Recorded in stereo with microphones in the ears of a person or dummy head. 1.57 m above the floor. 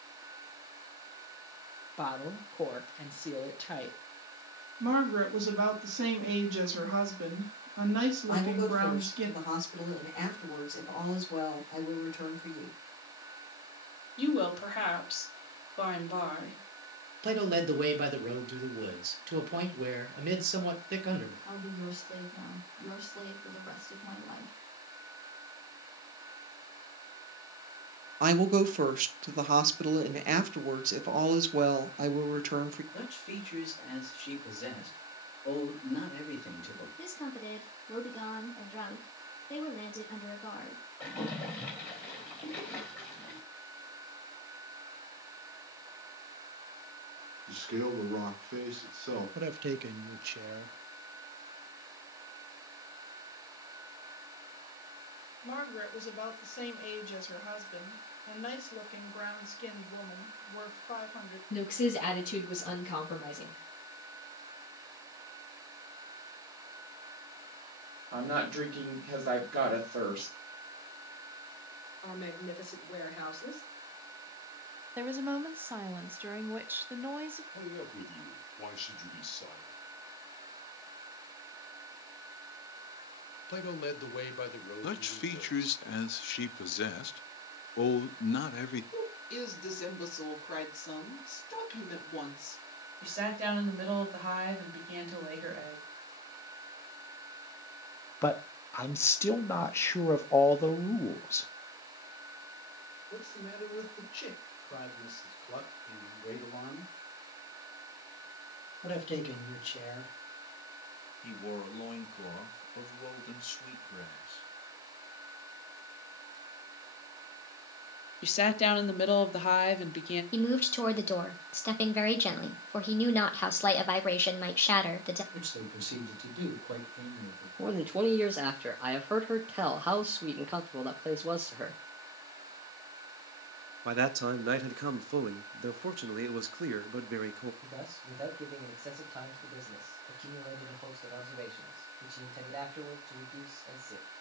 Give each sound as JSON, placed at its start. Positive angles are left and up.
{"t": 2.0, "sound": "a woman speaking", "side_deg": 5, "distance_m": 1.1}
{"t": 4.8, "sound": "a woman speaking", "side_deg": -80, "distance_m": 1.6}
{"t": 8.3, "sound": "a woman speaking", "side_deg": 20, "distance_m": 4.0}
{"t": 14.2, "sound": "a woman speaking", "side_deg": 30, "distance_m": 3.0}
{"t": 17.2, "sound": "a man speaking", "side_deg": -60, "distance_m": 1.4}
{"t": 21.4, "sound": "a woman speaking", "side_deg": 20, "distance_m": 3.5}
{"t": 28.2, "sound": "a woman speaking", "side_deg": -50, "distance_m": 0.8}
{"t": 32.9, "sound": "a man speaking", "side_deg": 30, "distance_m": 3.0}
{"t": 37.0, "sound": "a woman speaking", "side_deg": 10, "distance_m": 1.8}
{"t": 41.0, "sound": "a splash", "side_deg": 10, "distance_m": 2.5}
{"t": 47.5, "sound": "a man speaking", "side_deg": -60, "distance_m": 2.0}
{"t": 49.4, "sound": "a man speaking", "side_deg": -60, "distance_m": 0.6}
{"t": 55.4, "sound": "a woman speaking", "side_deg": 40, "distance_m": 2.0}
{"t": 61.5, "sound": "a woman speaking", "side_deg": 45, "distance_m": 3.0}
{"t": 68.1, "sound": "a woman speaking", "side_deg": -55, "distance_m": 2.0}
{"t": 72.0, "sound": "a woman speaking", "side_deg": 25, "distance_m": 3.5}
{"t": 75.0, "sound": "a woman speaking", "side_deg": -15, "distance_m": 0.7}
{"t": 77.5, "sound": "a man speaking", "side_deg": 30, "distance_m": 3.0}
{"t": 83.5, "sound": "a man speaking", "side_deg": 60, "distance_m": 0.9}
{"t": 84.8, "sound": "a man speaking", "side_deg": 60, "distance_m": 0.6}
{"t": 88.9, "sound": "a woman speaking", "side_deg": 45, "distance_m": 4.5}
{"t": 93.0, "sound": "a woman speaking", "side_deg": -40, "distance_m": 2.5}
{"t": 98.2, "sound": "a man speaking", "side_deg": 10, "distance_m": 0.8}
{"t": 103.1, "sound": "a man speaking", "side_deg": 30, "distance_m": 3.5}
{"t": 108.8, "sound": "a man speaking", "side_deg": 40, "distance_m": 4.0}
{"t": 111.2, "sound": "a man speaking", "side_deg": 45, "distance_m": 2.0}
{"t": 118.2, "sound": "a woman speaking", "side_deg": 30, "distance_m": 0.7}
{"t": 120.3, "sound": "a woman speaking", "side_deg": 10, "distance_m": 1.1}
{"t": 125.3, "sound": "a man speaking", "side_deg": -75, "distance_m": 2.0}
{"t": 127.6, "sound": "a man speaking", "side_deg": -15, "distance_m": 0.7}
{"t": 133.8, "sound": "a man speaking", "side_deg": -60, "distance_m": 0.6}
{"t": 137.6, "sound": "a man speaking", "side_deg": -20, "distance_m": 1.3}